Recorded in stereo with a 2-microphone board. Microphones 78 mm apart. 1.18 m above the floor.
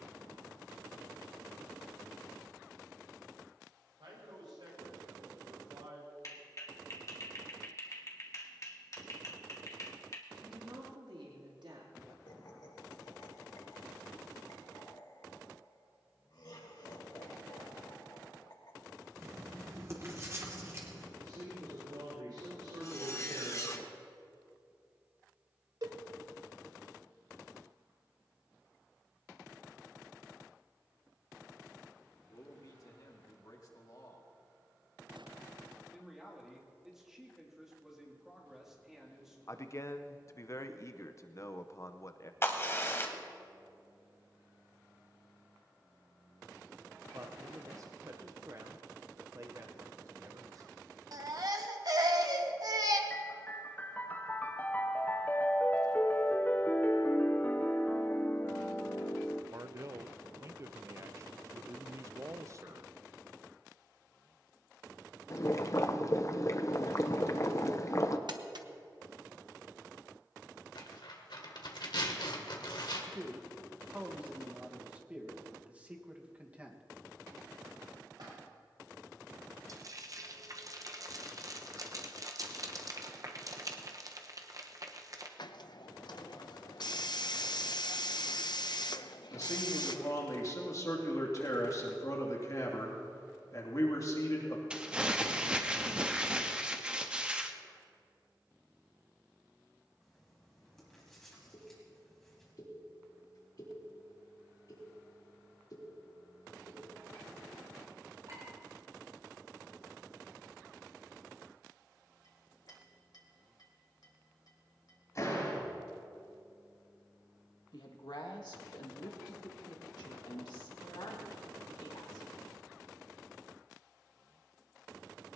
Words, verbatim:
Tycho six, five. I do not believe in death. The city was called the Semicircular Chair. Woe be to him who breaks the law. In reality, its chief interest was in progress and its... I began to be very eager to know upon what... But when the vessel touches the ground, the playground is never missing. Mardell, plaintiff in the actions within these walls, sir. Two, poems in the autumn spirit, the secret of content. The scene was upon the semicircular terrace in front of the cavern, and we were seated up. He had grasped and lifted the picture and startled, he asked,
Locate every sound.
4.0 s a man speaking: 90° right, 5.5 m
6.2 s a clap: 40° left (ahead or behind), 1.5 m
10.3 s a woman speaking: 80° right, 3 m
12.2 s laughter: 65° left (ahead or behind), 2.5 m
19.2 s writing: 40° right (ahead or behind), 2.5 m
21.2 s a man speaking: 80° right, 4 m
22.8 s a zipper: 40° left (ahead or behind), 1.2 m
25.8 s a cowbell: 55° right (ahead or behind), 0.8 m
32.3 s a man speaking: 50° left (ahead or behind), 2 m
35.9 s a man speaking: 5° right (ahead or behind), 2.5 m
39.5 s a man speaking: 40° left (ahead or behind), 0.8 m
42.4 s a crack: 30° left (ahead or behind), 1.3 m
47.1 s a man speaking: 45° right (ahead or behind), 0.8 m
51.1 s a baby crying: 55° right (ahead or behind), 1.1 m
53.1 s a piano: 25° left (ahead or behind), 0.7 m
59.5 s a man speaking: 40° right (ahead or behind), 0.5 m
65.3 s boiling: 40° left (ahead or behind), 0.7 m
68.3 s crumpling: 65° right (ahead or behind), 0.9 m
70.8 s tearing paper: 70° left (ahead or behind), 1.7 m
73.2 s a man speaking: 20° right (ahead or behind), 1.5 m
78.2 s a splash: 65° right (ahead or behind), 7 m
79.7 s frying: 45° right (ahead or behind), 1.1 m
85.4 s a hiss: 65° left (ahead or behind), 0.6 m
89.3 s a man speaking: 45° left (ahead or behind), 2.5 m
94.7 s crumpling: 15° right (ahead or behind), 0.9 m
100.0 s writing: 5° left (ahead or behind), 4 m
101.5 s a pop: 60° left (ahead or behind), 3.5 m
108.3 s a clink: 45° right (ahead or behind), 5 m
112.2 s a clink: 60° left (ahead or behind), 2.5 m
115.2 s a door slam: 45° left (ahead or behind), 6 m
117.7 s a woman speaking: 65° left (ahead or behind), 1.9 m
120.8 s a woman speaking: 80° left, 3 m